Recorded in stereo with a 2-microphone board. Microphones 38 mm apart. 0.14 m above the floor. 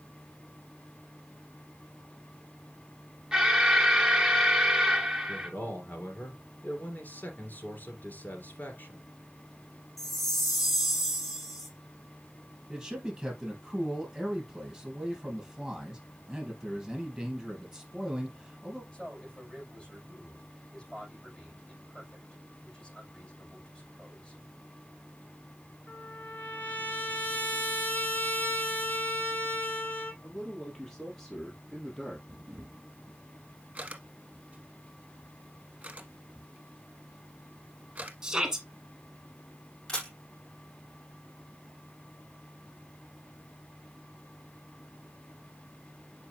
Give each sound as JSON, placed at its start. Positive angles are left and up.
{"t": 3.3, "sound": "an alarm", "side_deg": -15, "distance_m": 1.2}
{"t": 5.3, "sound": "a man speaking", "side_deg": 50, "distance_m": 2.5}
{"t": 10.0, "sound": "a chime", "side_deg": -5, "distance_m": 1.8}
{"t": 12.7, "sound": "a man speaking", "side_deg": -10, "distance_m": 4.0}
{"t": 18.9, "sound": "a man speaking", "side_deg": 20, "distance_m": 7.0}
{"t": 25.9, "sound": "a trumpet", "side_deg": 50, "distance_m": 1.7}
{"t": 30.2, "sound": "a man speaking", "side_deg": 15, "distance_m": 3.0}
{"t": 32.3, "sound": "a camera shutter", "side_deg": -35, "distance_m": 1.5}
{"t": 38.2, "sound": "a shout", "side_deg": -15, "distance_m": 1.8}
{"t": 39.9, "sound": "a camera shutter", "side_deg": 15, "distance_m": 6.0}